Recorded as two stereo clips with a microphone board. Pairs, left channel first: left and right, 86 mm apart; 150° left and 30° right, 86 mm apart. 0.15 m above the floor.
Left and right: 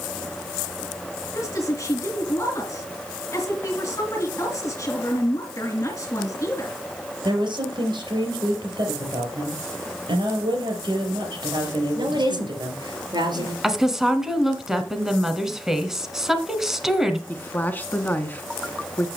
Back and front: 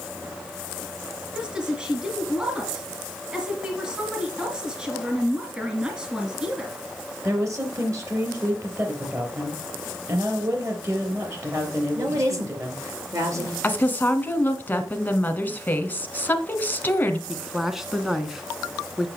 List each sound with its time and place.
1.3 s a woman speaking: 50° left, 2.5 m
7.2 s a woman speaking: 80° right, 4 m
11.9 s a woman speaking: 75° right, 3 m
13.6 s a woman speaking: 170° right, 1.1 m
17.3 s a woman speaking: 50° left, 1.3 m